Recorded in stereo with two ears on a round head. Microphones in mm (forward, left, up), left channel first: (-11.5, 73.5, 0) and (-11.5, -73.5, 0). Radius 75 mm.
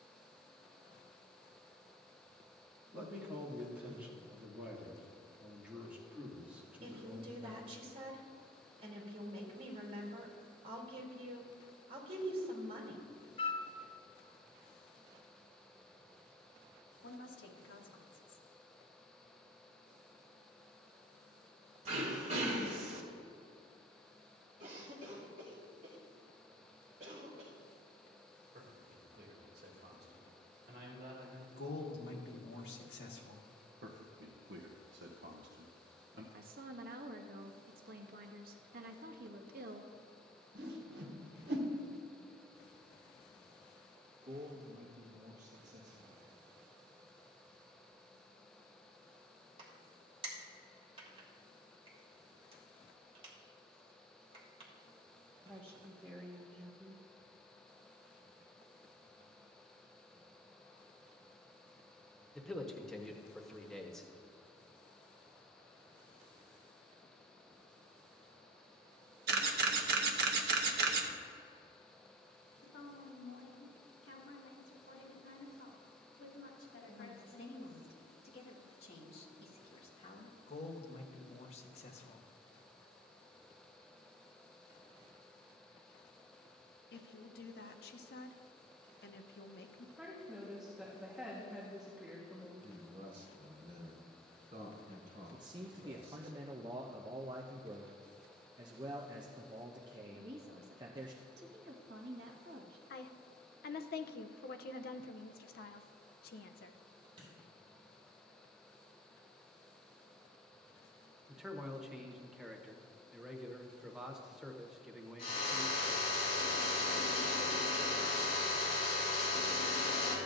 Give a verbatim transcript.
Let me call the attention of the writer on jurisprudence to You can do that, she said. And if you'll make me remember, I'll give you, I'll give you some money. One must take the consequences. Perfectly clear, said Constable. And I am glad I have gold might be more successful. Perfectly clear, said Constable. And I saw him an hour ago, explained Blinders, and I thought he looked ill. Gold might be more successful. I should be very unhappy. The pillage continued for three days. Gold might be more successful. If you'll do that, she said, and if you'll make me... Frank noticed that the head had disappeared from the room. It seems to be a fundamental law of all life and growth, as well as of all decay, that there's... To think of pawning that brooch. I... I must thank you for what you have done for me, Mister Styles, she answered. The turmoil changed in character, irregular, crevassed surface giving way to...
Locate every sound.
2.9 s a man speaking: 10° right (ahead or behind), 2.5 m
6.8 s a woman speaking: 40° right (ahead or behind), 3 m
13.4 s a flute: 35° left (ahead or behind), 0.6 m
17.0 s a woman speaking: 85° left, 1.4 m
21.9 s throat clearing: 40° right (ahead or behind), 1.5 m
24.6 s a cough: 40° right (ahead or behind), 1.6 m
28.5 s a man speaking: 45° right (ahead or behind), 2.5 m
31.6 s a man speaking: 80° left, 1.8 m
33.8 s a man speaking: 70° right (ahead or behind), 0.8 m
36.3 s a woman speaking: 60° right (ahead or behind), 0.9 m
40.5 s a whoosh: 65° right (ahead or behind), 1.4 m
44.2 s a man speaking: 50° right (ahead or behind), 1.5 m
49.6 s a crack: 35° right (ahead or behind), 2 m
55.5 s a woman speaking: 10° right (ahead or behind), 0.8 m
62.4 s a man speaking: 5° left (ahead or behind), 1.0 m
69.3 s a camera shutter: 65° right (ahead or behind), 1.0 m
72.6 s a woman speaking: 80° left, 3 m
76.9 s a woman speaking: 40° left (ahead or behind), 1.9 m
80.5 s a man speaking: 40° left (ahead or behind), 1.0 m
86.9 s a woman speaking: 65° left (ahead or behind), 0.8 m
90.0 s a woman speaking: 5° right (ahead or behind), 1.4 m
92.6 s a man speaking: 45° right (ahead or behind), 3.5 m
95.3 s a man speaking: 30° right (ahead or behind), 0.7 m
100.1 s a woman speaking: 65° right (ahead or behind), 1.4 m
102.9 s a woman speaking: 65° left (ahead or behind), 0.7 m
107.2 s a dropped coin: 30° right (ahead or behind), 3.5 m
111.3 s a man speaking: 5° right (ahead or behind), 1.0 m
115.2 s a drill: 40° left (ahead or behind), 3.5 m